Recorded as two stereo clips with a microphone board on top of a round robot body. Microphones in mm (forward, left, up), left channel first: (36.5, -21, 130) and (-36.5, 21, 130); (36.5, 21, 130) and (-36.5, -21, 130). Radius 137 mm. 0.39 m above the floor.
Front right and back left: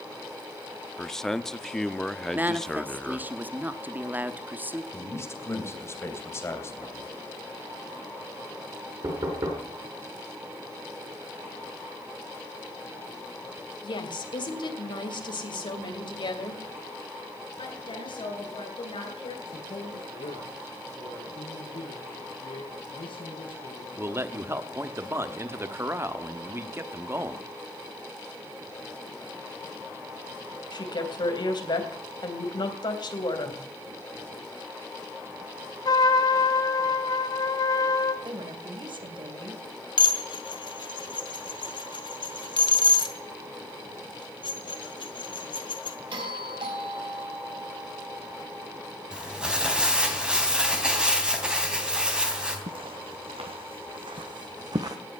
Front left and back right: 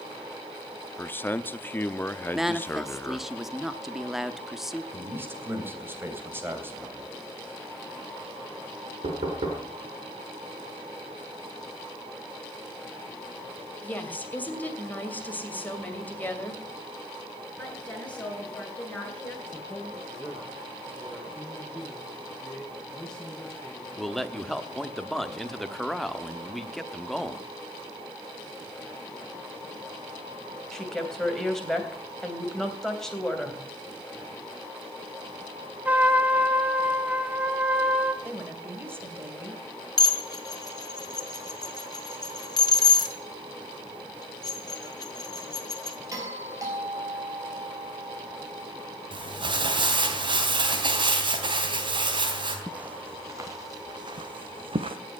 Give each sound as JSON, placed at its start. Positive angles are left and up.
{"t": 1.0, "sound": "a man speaking", "azimuth_deg": 45, "distance_m": 0.8}
{"t": 2.3, "sound": "a woman speaking", "azimuth_deg": 130, "distance_m": 1.2}
{"t": 4.9, "sound": "a man speaking", "azimuth_deg": -85, "distance_m": 3.0}
{"t": 9.0, "sound": "knocking", "azimuth_deg": -165, "distance_m": 5.5}
{"t": 13.8, "sound": "a woman speaking", "azimuth_deg": -40, "distance_m": 2.5}
{"t": 17.6, "sound": "a woman speaking", "azimuth_deg": -45, "distance_m": 6.0}
{"t": 19.5, "sound": "a man speaking", "azimuth_deg": -50, "distance_m": 8.5}
{"t": 24.0, "sound": "a man speaking", "azimuth_deg": 115, "distance_m": 1.4}
{"t": 30.7, "sound": "a woman speaking", "azimuth_deg": -55, "distance_m": 3.5}
{"t": 35.9, "sound": "a trumpet", "azimuth_deg": -75, "distance_m": 0.9}
{"t": 38.2, "sound": "a woman speaking", "azimuth_deg": 145, "distance_m": 2.5}
{"t": 40.0, "sound": "dishes clattering", "azimuth_deg": -10, "distance_m": 2.5}
{"t": 46.1, "sound": "a doorbell", "azimuth_deg": 160, "distance_m": 5.5}
{"t": 49.1, "sound": "crumpling", "azimuth_deg": -130, "distance_m": 3.5}
{"t": 52.7, "sound": "footsteps", "azimuth_deg": 130, "distance_m": 1.2}